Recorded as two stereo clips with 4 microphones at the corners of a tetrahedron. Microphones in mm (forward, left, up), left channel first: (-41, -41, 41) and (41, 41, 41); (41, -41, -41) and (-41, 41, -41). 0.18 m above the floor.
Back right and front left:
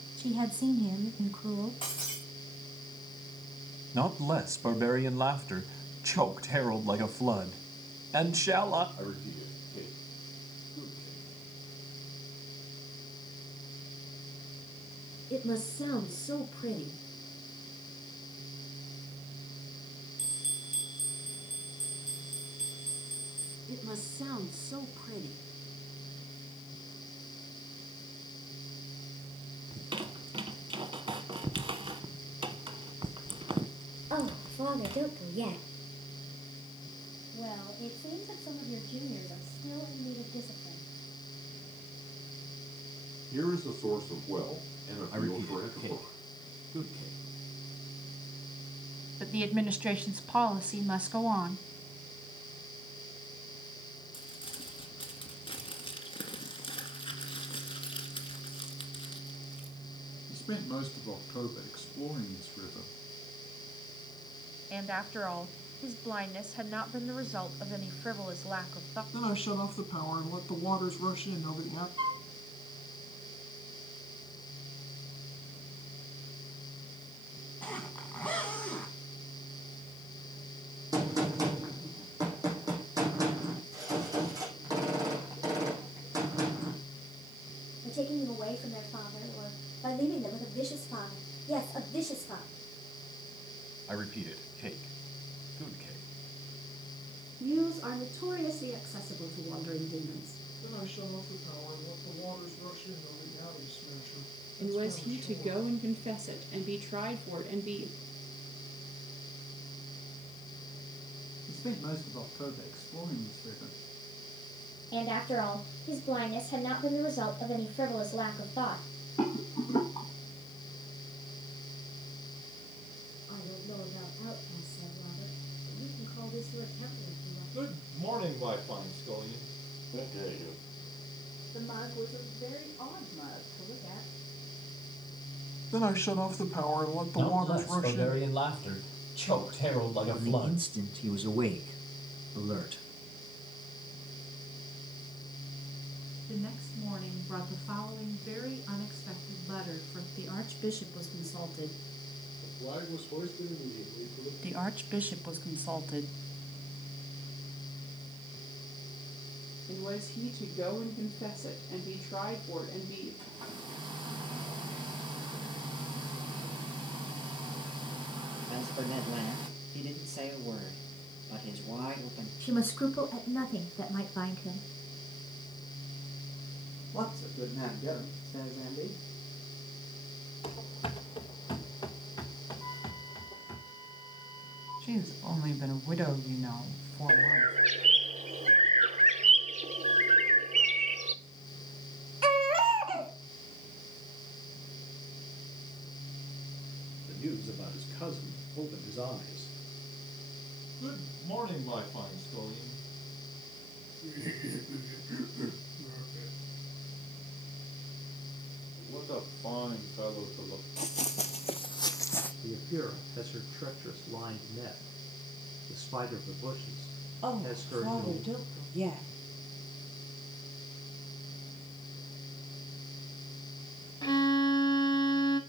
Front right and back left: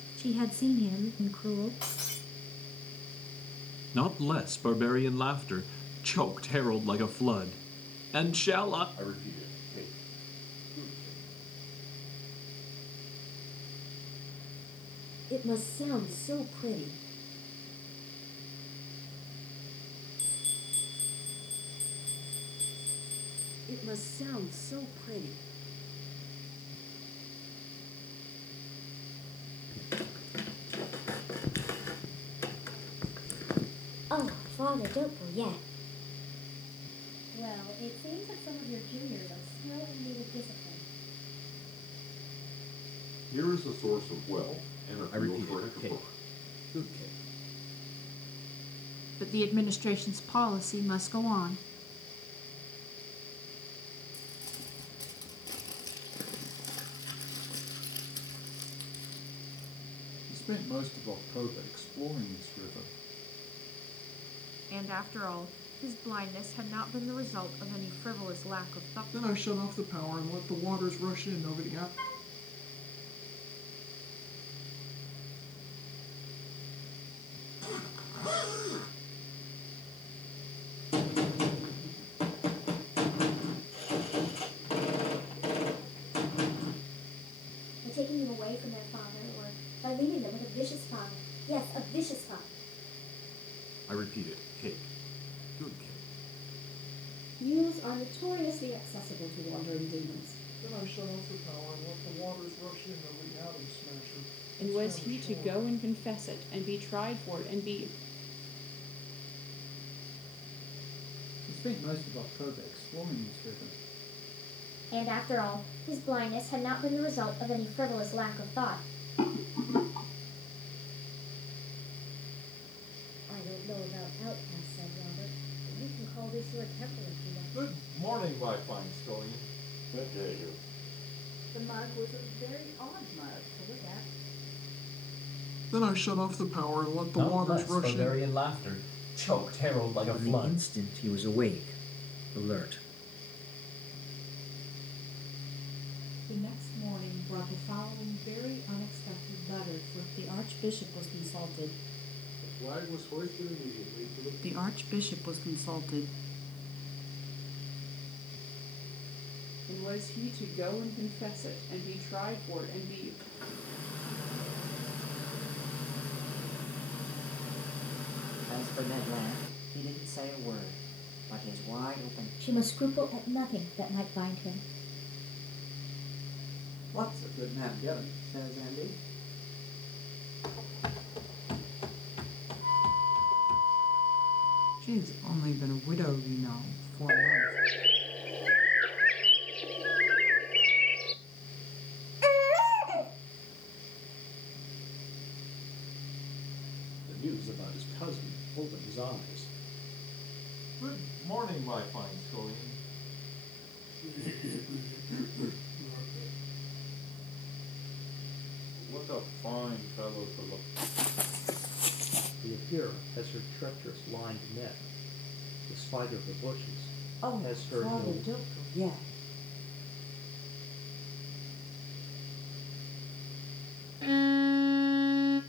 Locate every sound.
0.2 s a woman speaking: 30° left, 2 m
1.8 s breaking glass: 90° right, 6.5 m
3.9 s a man speaking: 30° left, 1.1 m
8.9 s a man speaking: 85° right, 8 m
15.3 s a woman speaking: 85° right, 3 m
20.2 s a bell: 40° left, 1.6 m
23.7 s a woman speaking: 80° left, 1.7 m
29.7 s a squeak: 15° left, 1.0 m
34.1 s a woman speaking: 50° left, 4 m
37.3 s a woman speaking: 70° right, 9.5 m
43.3 s a man speaking: 20° right, 5 m
45.1 s a man speaking: 10° left, 2.0 m
49.2 s a woman speaking: 25° right, 1.1 m
54.1 s crumpling: 95° right, 1.9 m
60.3 s a man speaking: 90° right, 2.5 m
64.7 s a woman speaking: 110° left, 1.0 m
69.1 s a woman speaking: 145° right, 1.7 m
72.0 s a flute: 20° left, 1.0 m
77.6 s a zipper: 65° right, 2 m
80.9 s a gunshot: 15° right, 5 m
87.8 s a woman speaking: 60° right, 6 m
93.9 s a man speaking: 15° right, 1.1 m
97.4 s a woman speaking: 20° right, 3 m
100.6 s a woman speaking: 115° right, 3 m
104.6 s a woman speaking: 40° left, 3 m
111.5 s a man speaking: 80° right, 2 m
114.9 s a woman speaking: 85° right, 4.5 m
119.2 s a rattle: 80° right, 4 m
123.3 s a woman speaking: 125° right, 2.5 m
127.5 s a man speaking: 20° left, 4.5 m
129.9 s a rattle: 85° right, 7 m
131.5 s a woman speaking: 80° right, 8.5 m
135.7 s a woman speaking: 130° right, 1.1 m
137.2 s a man speaking: 100° right, 8 m
140.1 s a man speaking: 25° left, 1.7 m
146.3 s a woman speaking: 35° right, 3 m
150.2 s a woman speaking: 80° right, 3 m
152.4 s a man speaking: 100° right, 6 m
154.4 s a woman speaking: 90° left, 1.1 m
159.7 s a woman speaking: 80° right, 9 m
163.2 s a hair dryer: 25° left, 2 m
168.5 s a man speaking: 25° left, 5 m
172.4 s a woman speaking: 65° right, 2.5 m
176.9 s a man speaking: 75° right, 7 m
180.4 s running footsteps: 100° right, 1.3 m; by 183.6 s 70° right, 3 m
182.6 s a flute: 60° right, 5.5 m
184.8 s a woman speaking: 15° right, 1.7 m
187.1 s a bird: 35° left, 0.6 m
192.2 s a baby crying: 75° left, 1.5 m
197.1 s a man speaking: 35° right, 4.5 m
200.8 s a man speaking: 110° right, 6 m
204.0 s laughter: 15° right, 5 m
208.8 s a man speaking: 85° right, 6.5 m
210.8 s running footsteps: 135° right, 0.9 m; by 212.3 s 60° right, 0.7 m
212.4 s a man speaking: straight ahead, 2 m
217.2 s a woman speaking: 15° left, 6 m
224.0 s a violin: straight behind, 1.1 m